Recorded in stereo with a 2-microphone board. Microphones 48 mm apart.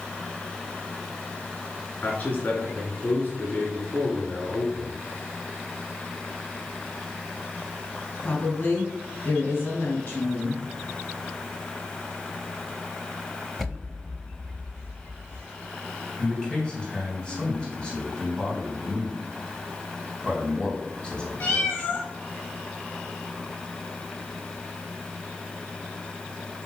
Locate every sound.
2.0 s a man speaking: 45° left (ahead or behind), 4 m
8.2 s a woman speaking: 50° left (ahead or behind), 4 m
13.6 s an explosion: centre (ahead or behind), 3.5 m
16.2 s a man speaking: 20° left (ahead or behind), 3 m
21.4 s a cat meowing: 45° left (ahead or behind), 1.9 m